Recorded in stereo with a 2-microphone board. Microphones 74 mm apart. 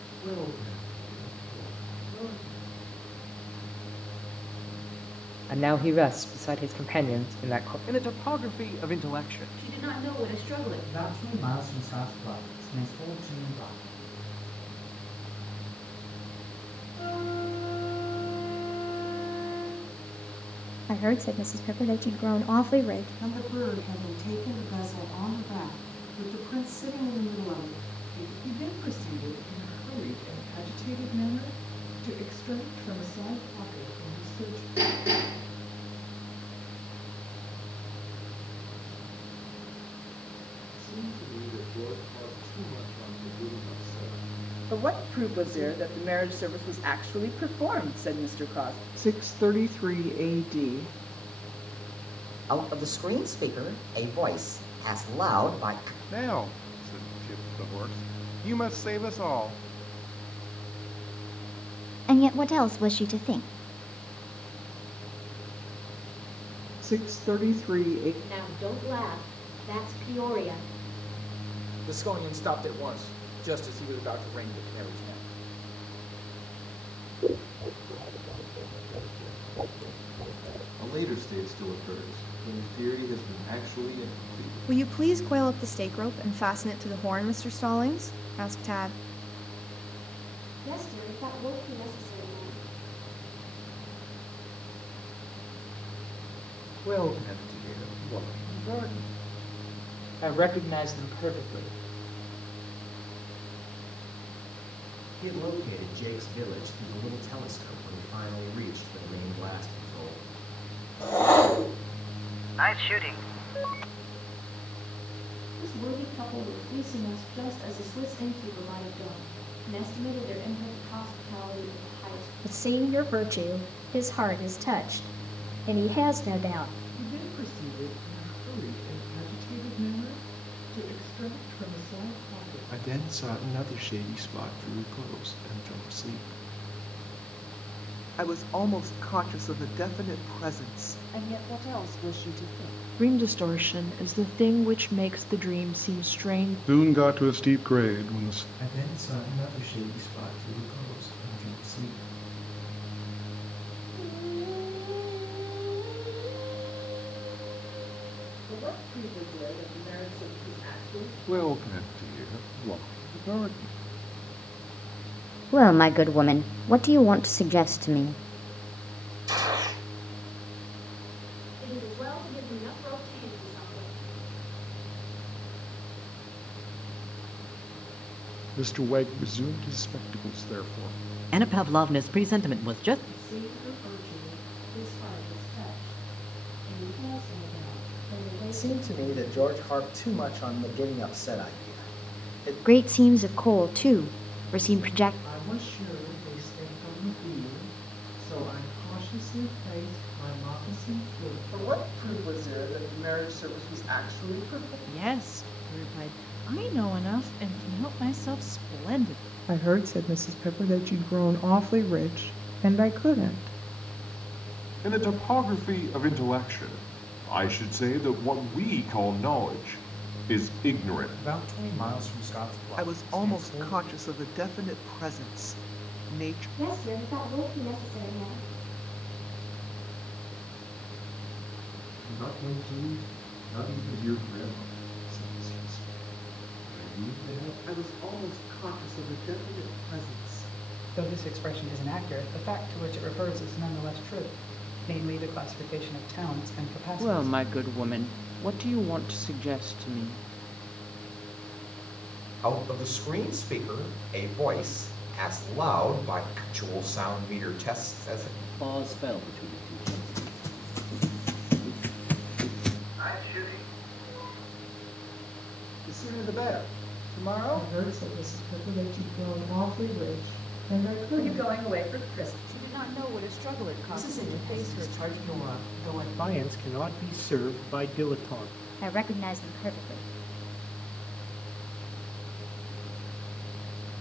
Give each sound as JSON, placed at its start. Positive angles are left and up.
{"t": 0.2, "sound": "a man speaking", "side_deg": 30, "distance_m": 7.0}
{"t": 5.5, "sound": "a man speaking", "side_deg": 0, "distance_m": 0.7}
{"t": 7.9, "sound": "a man speaking", "side_deg": 20, "distance_m": 0.9}
{"t": 9.6, "sound": "a woman speaking", "side_deg": -20, "distance_m": 8.0}
{"t": 10.9, "sound": "a man speaking", "side_deg": 35, "distance_m": 9.5}
{"t": 17.0, "sound": "a flute", "side_deg": 65, "distance_m": 2.5}
{"t": 20.9, "sound": "a woman speaking", "side_deg": 35, "distance_m": 0.9}
{"t": 23.2, "sound": "a woman speaking", "side_deg": 40, "distance_m": 6.0}
{"t": 28.4, "sound": "a woman speaking", "side_deg": 15, "distance_m": 8.5}
{"t": 34.8, "sound": "hammering", "side_deg": -35, "distance_m": 8.0}
{"t": 40.8, "sound": "a man speaking", "side_deg": 25, "distance_m": 10.0}
{"t": 44.7, "sound": "a woman speaking", "side_deg": -25, "distance_m": 1.4}
{"t": 49.0, "sound": "a woman speaking", "side_deg": -20, "distance_m": 0.9}
{"t": 52.5, "sound": "a man speaking", "side_deg": -65, "distance_m": 2.0}
{"t": 56.1, "sound": "a man speaking", "side_deg": 15, "distance_m": 0.8}
{"t": 62.1, "sound": "a woman speaking", "side_deg": 15, "distance_m": 0.6}
{"t": 66.8, "sound": "a woman speaking", "side_deg": -35, "distance_m": 1.1}
{"t": 68.2, "sound": "a woman speaking", "side_deg": -15, "distance_m": 3.5}
{"t": 71.9, "sound": "a man speaking", "side_deg": -55, "distance_m": 2.0}
{"t": 77.2, "sound": "scissors", "side_deg": -50, "distance_m": 0.5}
{"t": 80.8, "sound": "a man speaking", "side_deg": -45, "distance_m": 4.0}
{"t": 84.7, "sound": "a woman speaking", "side_deg": 5, "distance_m": 0.6}
{"t": 90.6, "sound": "a woman speaking", "side_deg": -50, "distance_m": 6.5}
{"t": 96.8, "sound": "a man speaking", "side_deg": 25, "distance_m": 2.5}
{"t": 100.2, "sound": "a woman speaking", "side_deg": 70, "distance_m": 1.6}
{"t": 105.2, "sound": "a man speaking", "side_deg": -45, "distance_m": 6.5}
{"t": 111.0, "sound": "a whoosh", "side_deg": 30, "distance_m": 2.5}
{"t": 112.6, "sound": "a man speaking", "side_deg": 5, "distance_m": 0.7}
{"t": 115.6, "sound": "a woman speaking", "side_deg": -10, "distance_m": 4.5}
{"t": 122.4, "sound": "a woman speaking", "side_deg": -40, "distance_m": 1.4}
{"t": 127.0, "sound": "a woman speaking", "side_deg": -20, "distance_m": 8.5}
{"t": 132.7, "sound": "a man speaking", "side_deg": -10, "distance_m": 2.0}
{"t": 138.2, "sound": "a woman speaking", "side_deg": 35, "distance_m": 0.9}
{"t": 141.1, "sound": "a woman speaking", "side_deg": 45, "distance_m": 1.3}
{"t": 143.0, "sound": "a woman speaking", "side_deg": -25, "distance_m": 0.7}
{"t": 146.7, "sound": "a man speaking", "side_deg": -15, "distance_m": 0.8}
{"t": 148.6, "sound": "a man speaking", "side_deg": 35, "distance_m": 9.5}
{"t": 153.9, "sound": "singing", "side_deg": -75, "distance_m": 3.0}
{"t": 158.5, "sound": "a woman speaking", "side_deg": 20, "distance_m": 10.0}
{"t": 161.3, "sound": "a man speaking", "side_deg": 20, "distance_m": 1.0}
{"t": 165.5, "sound": "a woman speaking", "side_deg": 35, "distance_m": 0.6}
{"t": 169.3, "sound": "a gunshot", "side_deg": -60, "distance_m": 1.9}
{"t": 171.6, "sound": "a woman speaking", "side_deg": -15, "distance_m": 9.5}
{"t": 178.6, "sound": "a man speaking", "side_deg": 10, "distance_m": 0.5}
{"t": 181.3, "sound": "a man speaking", "side_deg": -15, "distance_m": 0.6}
{"t": 183.1, "sound": "a woman speaking", "side_deg": 0, "distance_m": 7.0}
{"t": 188.5, "sound": "a man speaking", "side_deg": 40, "distance_m": 3.0}
{"t": 192.7, "sound": "a woman speaking", "side_deg": 20, "distance_m": 0.6}
{"t": 195.2, "sound": "a woman speaking", "side_deg": 20, "distance_m": 8.5}
{"t": 201.5, "sound": "a woman speaking", "side_deg": -55, "distance_m": 4.0}
{"t": 204.9, "sound": "a woman speaking", "side_deg": -5, "distance_m": 0.5}
{"t": 209.5, "sound": "a woman speaking", "side_deg": -30, "distance_m": 0.7}
{"t": 214.8, "sound": "a man speaking", "side_deg": 30, "distance_m": 1.9}
{"t": 221.2, "sound": "a man speaking", "side_deg": 15, "distance_m": 3.0}
{"t": 222.8, "sound": "a woman speaking", "side_deg": 0, "distance_m": 0.7}
{"t": 226.6, "sound": "a woman speaking", "side_deg": -20, "distance_m": 5.5}
{"t": 232.0, "sound": "a man speaking", "side_deg": 15, "distance_m": 5.5}
{"t": 237.7, "sound": "a woman speaking", "side_deg": -10, "distance_m": 8.0}
{"t": 241.0, "sound": "a man speaking", "side_deg": 15, "distance_m": 4.0}
{"t": 247.0, "sound": "a woman speaking", "side_deg": -15, "distance_m": 0.9}
{"t": 252.4, "sound": "a man speaking", "side_deg": -15, "distance_m": 3.5}
{"t": 258.4, "sound": "a man speaking", "side_deg": 25, "distance_m": 1.5}
{"t": 259.9, "sound": "footsteps", "side_deg": 40, "distance_m": 1.9}
{"t": 263.0, "sound": "a man speaking", "side_deg": -35, "distance_m": 6.5}
{"t": 265.9, "sound": "a woman speaking", "side_deg": 50, "distance_m": 2.5}
{"t": 267.5, "sound": "a woman speaking", "side_deg": -50, "distance_m": 5.0}
{"t": 271.1, "sound": "a woman speaking", "side_deg": -5, "distance_m": 9.0}
{"t": 272.5, "sound": "a woman speaking", "side_deg": -55, "distance_m": 2.0}
{"t": 273.9, "sound": "a woman speaking", "side_deg": -55, "distance_m": 6.5}
{"t": 276.2, "sound": "a man speaking", "side_deg": 25, "distance_m": 1.3}
{"t": 278.8, "sound": "a woman speaking", "side_deg": 30, "distance_m": 0.7}